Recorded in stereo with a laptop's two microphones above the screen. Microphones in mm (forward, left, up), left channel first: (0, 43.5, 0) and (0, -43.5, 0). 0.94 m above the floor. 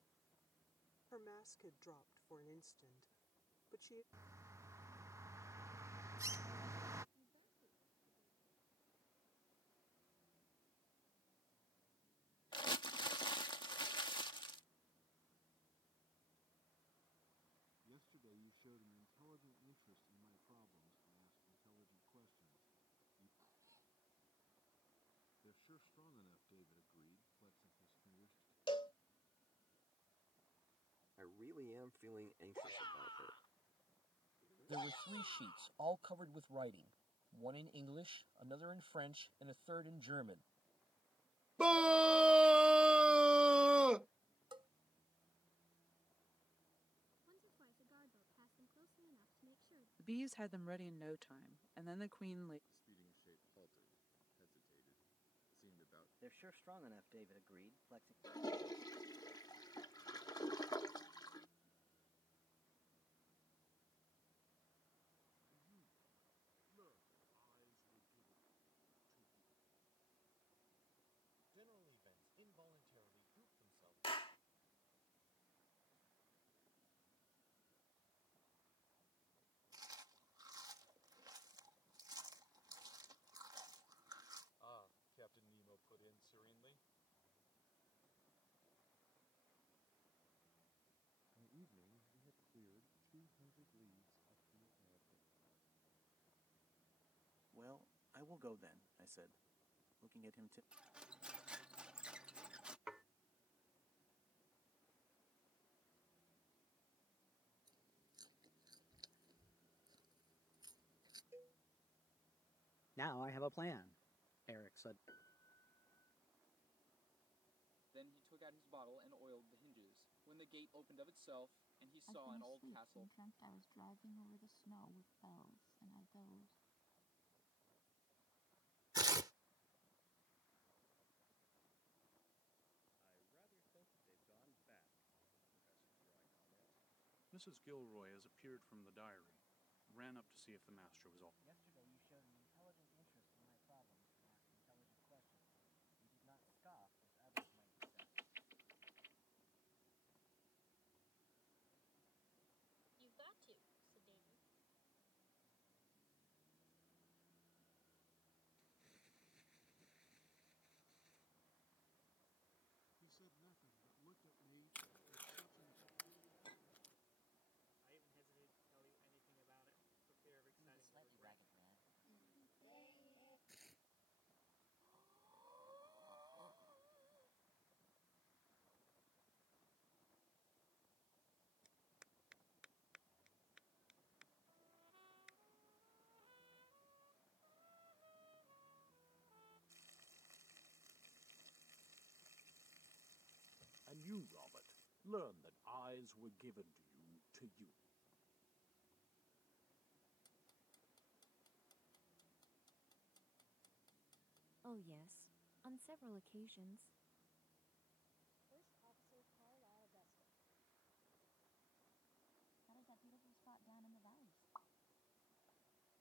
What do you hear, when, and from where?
1.1 s a woman speaking: 40° left (ahead or behind)
4.1 s a bird: 35° right (ahead or behind)
7.2 s a woman speaking: 85° right
12.5 s crumpling: 60° left (ahead or behind)
17.8 s a man speaking: 60° right (ahead or behind)
23.4 s a cat meowing: 35° right (ahead or behind)
25.4 s a man speaking: 85° left
28.7 s a cowbell: 70° left (ahead or behind)
31.2 s a man speaking: 30° right (ahead or behind)
32.5 s a shout: 65° left (ahead or behind)
34.7 s a man speaking: 85° right
41.6 s a scream: 10° right (ahead or behind)
44.5 s a bell: 60° right (ahead or behind)
47.3 s a woman speaking: 50° right (ahead or behind)
50.0 s a woman speaking: centre (ahead or behind)
52.7 s a man speaking: 45° left (ahead or behind)
56.2 s a man speaking: 25° right (ahead or behind)
58.2 s a toilet flushing: 45° left (ahead or behind)
65.5 s a man speaking: 40° right (ahead or behind)
71.5 s a man speaking: 70° right (ahead or behind)
74.0 s a clap: 75° left (ahead or behind)
79.7 s chewing: 45° right (ahead or behind)
84.6 s a man speaking: 60° left (ahead or behind)
91.3 s a man speaking: 35° right (ahead or behind)
97.5 s a man speaking: 30° right (ahead or behind)
100.7 s cutlery clinking: 10° right (ahead or behind)
102.9 s dishes clattering: 5° right (ahead or behind)
107.7 s chewing: 50° right (ahead or behind)
111.3 s a cowbell: 30° right (ahead or behind)
113.0 s a man speaking: 35° left (ahead or behind)
115.1 s a piano: 40° left (ahead or behind)
117.9 s a man speaking: 70° right (ahead or behind)
122.1 s a woman speaking: 50° left (ahead or behind)
128.9 s tearing paper: 45° right (ahead or behind)
133.0 s a man speaking: 10° left (ahead or behind)
137.3 s a man speaking: 5° left (ahead or behind)
141.4 s a man speaking: 25° right (ahead or behind)
147.4 s a crack: 30° right (ahead or behind)
153.0 s a woman speaking: 80° right
158.6 s crumpling: 5° right (ahead or behind)
163.0 s a man speaking: 50° left (ahead or behind)
164.8 s tape being pulled: 20° left (ahead or behind)
166.4 s a clink: 70° left (ahead or behind)
167.8 s a man speaking: 30° right (ahead or behind)
170.6 s a man speaking: 60° right (ahead or behind)
172.0 s singing: 65° left (ahead or behind)
173.5 s tearing paper: centre (ahead or behind)
174.8 s breathing: 50° right (ahead or behind)
181.7 s a clap: 10° right (ahead or behind)
184.5 s a trumpet: 85° right
189.7 s frying: 35° right (ahead or behind)
193.9 s a man speaking: 35° right (ahead or behind)
200.2 s ticking: 55° left (ahead or behind)
204.6 s a woman speaking: 20° right (ahead or behind)
208.5 s a woman speaking: 45° right (ahead or behind)
212.7 s a woman speaking: 70° left (ahead or behind)
214.6 s a pop: 45° left (ahead or behind)